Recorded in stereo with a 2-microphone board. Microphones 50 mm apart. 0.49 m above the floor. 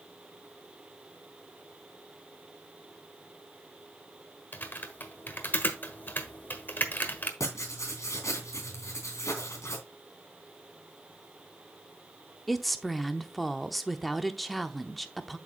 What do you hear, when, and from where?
4.5 s typing on a keyboard: 40° left (ahead or behind), 1.3 m
7.4 s writing: 80° left, 3 m
12.5 s a woman speaking: centre (ahead or behind), 0.8 m